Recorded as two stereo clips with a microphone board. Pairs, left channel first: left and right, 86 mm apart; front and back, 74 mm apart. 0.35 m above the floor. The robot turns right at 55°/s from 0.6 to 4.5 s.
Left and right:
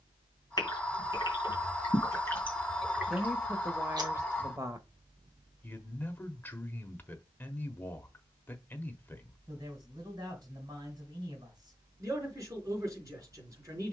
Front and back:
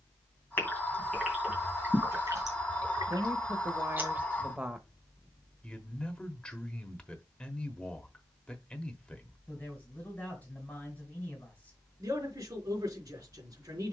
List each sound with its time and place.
0.6 s a gasp: 55° left, 2.5 m; by 4.1 s 115° right, 2.5 m
3.1 s a woman speaking: 175° left, 1.2 m; by 4.9 s 110° right, 1.2 m
5.6 s a man speaking: 60° left, 1.0 m
9.5 s a man speaking: 65° right, 3 m
12.0 s a man speaking: 140° right, 4 m